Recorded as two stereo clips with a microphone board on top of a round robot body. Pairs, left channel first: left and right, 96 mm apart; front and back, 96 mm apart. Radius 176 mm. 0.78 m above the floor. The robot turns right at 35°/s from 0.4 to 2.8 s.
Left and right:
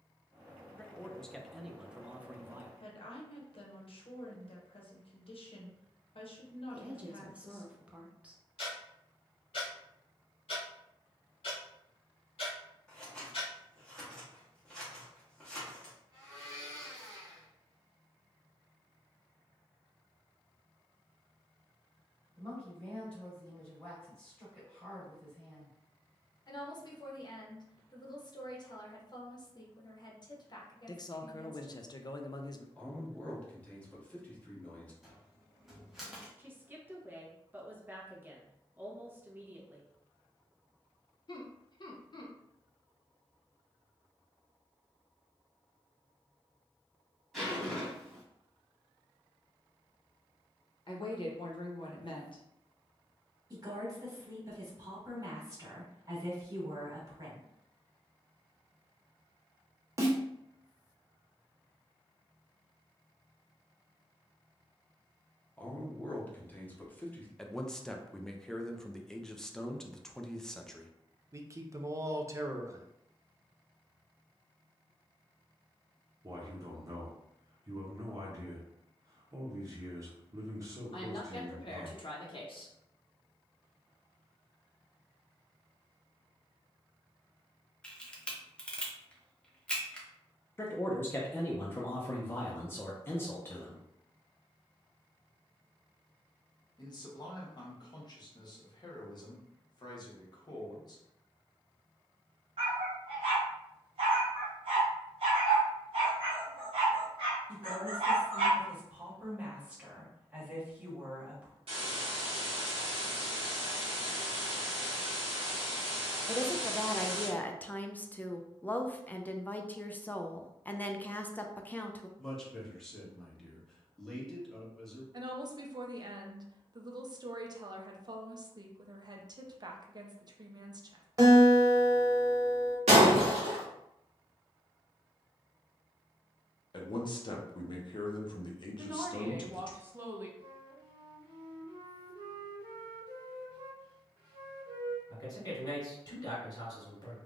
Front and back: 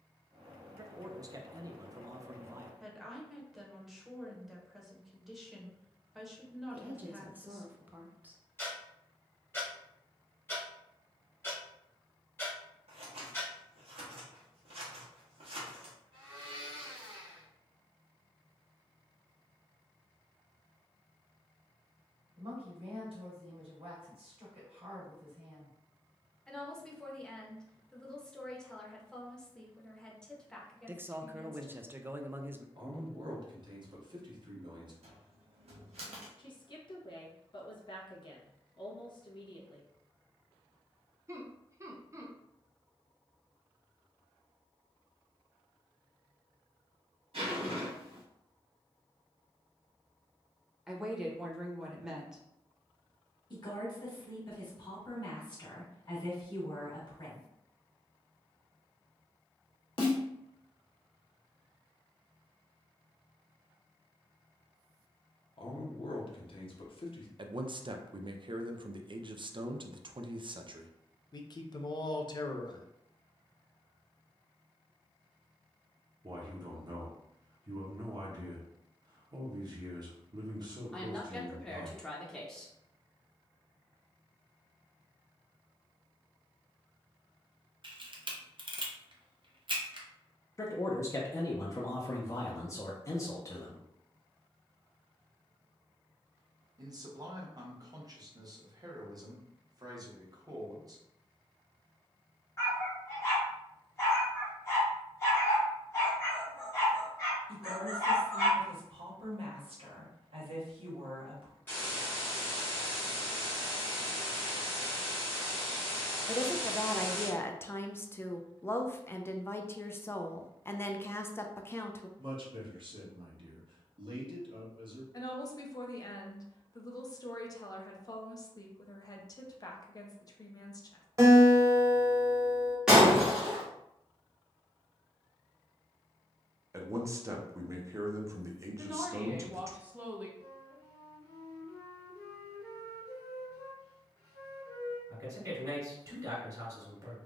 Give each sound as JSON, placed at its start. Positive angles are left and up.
{"t": 0.8, "sound": "a man speaking", "azimuth_deg": 155, "distance_m": 0.7}
{"t": 2.8, "sound": "a woman speaking", "azimuth_deg": 95, "distance_m": 0.9}
{"t": 6.7, "sound": "a woman speaking", "azimuth_deg": -145, "distance_m": 0.8}
{"t": 8.6, "sound": "ticking", "azimuth_deg": 65, "distance_m": 0.8}
{"t": 12.9, "sound": "scissors", "azimuth_deg": 175, "distance_m": 1.0}
{"t": 16.1, "sound": "a blender", "azimuth_deg": -140, "distance_m": 0.6}
{"t": 22.4, "sound": "a woman speaking", "azimuth_deg": 170, "distance_m": 1.4}
{"t": 26.5, "sound": "a woman speaking", "azimuth_deg": 80, "distance_m": 1.0}
{"t": 30.9, "sound": "a man speaking", "azimuth_deg": 120, "distance_m": 0.5}
{"t": 32.8, "sound": "a man speaking", "azimuth_deg": 165, "distance_m": 1.3}
{"t": 35.0, "sound": "a cupboard door", "azimuth_deg": -175, "distance_m": 0.6}
{"t": 36.4, "sound": "a woman speaking", "azimuth_deg": -20, "distance_m": 0.9}
{"t": 41.3, "sound": "laughter", "azimuth_deg": 125, "distance_m": 0.9}
{"t": 47.3, "sound": "a zipper", "azimuth_deg": 180, "distance_m": 1.6}
{"t": 50.9, "sound": "a woman speaking", "azimuth_deg": 95, "distance_m": 1.0}
{"t": 53.5, "sound": "a woman speaking", "azimuth_deg": -40, "distance_m": 1.6}
{"t": 60.0, "sound": "a snare drum", "azimuth_deg": -30, "distance_m": 1.1}
{"t": 65.6, "sound": "a man speaking", "azimuth_deg": 20, "distance_m": 0.8}
{"t": 67.4, "sound": "a man speaking", "azimuth_deg": 175, "distance_m": 0.5}
{"t": 71.3, "sound": "a man speaking", "azimuth_deg": -35, "distance_m": 0.6}
{"t": 76.2, "sound": "a man speaking", "azimuth_deg": -140, "distance_m": 0.8}
{"t": 80.9, "sound": "a woman speaking", "azimuth_deg": 85, "distance_m": 0.8}
{"t": 87.8, "sound": "a camera shutter", "azimuth_deg": 170, "distance_m": 0.8}
{"t": 90.6, "sound": "a man speaking", "azimuth_deg": 35, "distance_m": 0.7}
{"t": 96.8, "sound": "a man speaking", "azimuth_deg": 130, "distance_m": 1.0}
{"t": 102.6, "sound": "a dog barking", "azimuth_deg": -65, "distance_m": 0.6}
{"t": 107.5, "sound": "a woman speaking", "azimuth_deg": -165, "distance_m": 1.2}
{"t": 111.7, "sound": "a hiss", "azimuth_deg": -70, "distance_m": 0.7}
{"t": 116.3, "sound": "a woman speaking", "azimuth_deg": 35, "distance_m": 0.6}
{"t": 122.2, "sound": "a man speaking", "azimuth_deg": 175, "distance_m": 1.2}
{"t": 125.1, "sound": "a woman speaking", "azimuth_deg": -45, "distance_m": 0.7}
{"t": 131.2, "sound": "a guitar", "azimuth_deg": -135, "distance_m": 1.1}
{"t": 132.9, "sound": "breaking glass", "azimuth_deg": -95, "distance_m": 0.5}
{"t": 136.7, "sound": "a man speaking", "azimuth_deg": 125, "distance_m": 0.7}
{"t": 138.8, "sound": "a woman speaking", "azimuth_deg": -125, "distance_m": 0.8}
{"t": 140.4, "sound": "a flute", "azimuth_deg": -55, "distance_m": 1.0}
{"t": 145.1, "sound": "a man speaking", "azimuth_deg": 125, "distance_m": 1.9}